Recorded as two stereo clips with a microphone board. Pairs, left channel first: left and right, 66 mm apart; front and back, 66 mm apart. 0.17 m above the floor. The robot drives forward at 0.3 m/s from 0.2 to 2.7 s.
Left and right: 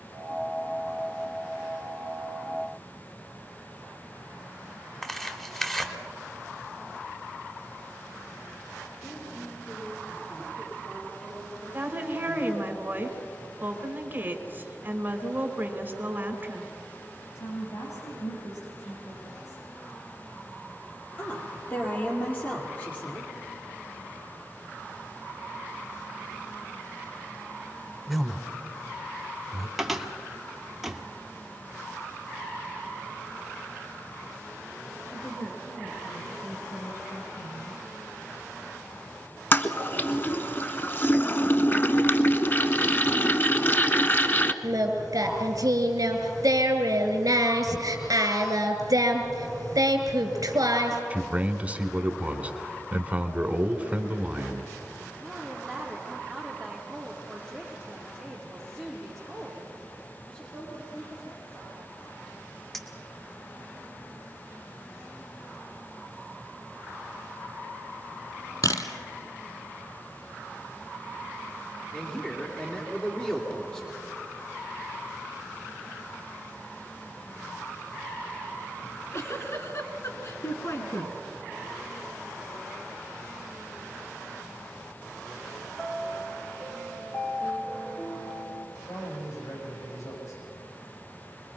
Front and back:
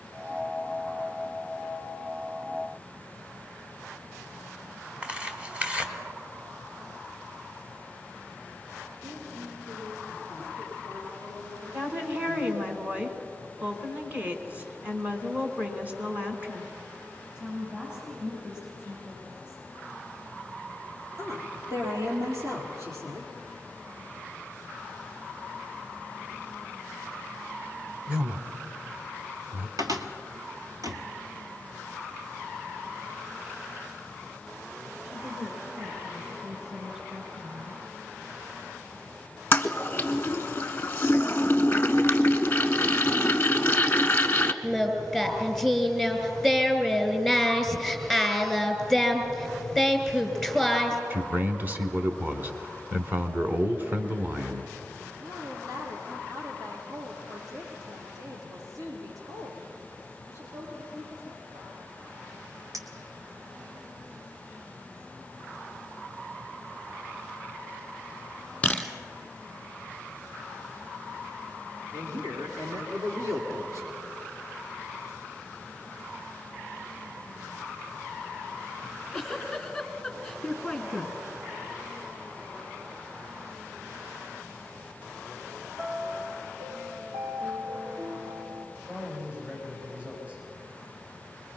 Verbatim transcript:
Now then, Harry, my boy, open the gates, and Mother will bring us the lantern. Tom vastly increased its importance. Ah, there I am myself, she said. Wilma. What? Look at the Gino, they're really nice. I love them. They pooped twice. She ran to see what it was, and found her old friend the lion. Warrior ladder, come out of thy hole, for Drake's tales will soon be told. You should go to the princess. And here I met with a real ghost. You're quite good. Following the record of the results.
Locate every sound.
5.0 s tearing paper: 160° left, 1.3 m
9.0 s a woman speaking: 140° left, 7.5 m
11.7 s a woman speaking: 130° right, 1.8 m
17.4 s a woman speaking: 100° left, 4.5 m
21.2 s a woman speaking: 145° left, 5 m
28.1 s a man speaking: straight behind, 1.0 m
29.8 s a cupboard door: straight behind, 1.4 m
35.0 s a woman speaking: 105° left, 2.5 m
39.5 s a toilet flushing: 50° left, 0.8 m
44.6 s singing: 95° right, 2.5 m
51.1 s a man speaking: 140° right, 1.4 m
55.2 s a woman speaking: 165° left, 6.5 m
60.3 s a woman speaking: 165° left, 5 m
62.7 s a clink: 175° left, 1.6 m
68.6 s a camera shutter: 70° left, 1.2 m
71.9 s a man speaking: 165° left, 3 m
78.8 s a giggle: 85° left, 2.5 m
85.8 s a piano: 145° left, 4 m
88.8 s a man speaking: 110° left, 9.5 m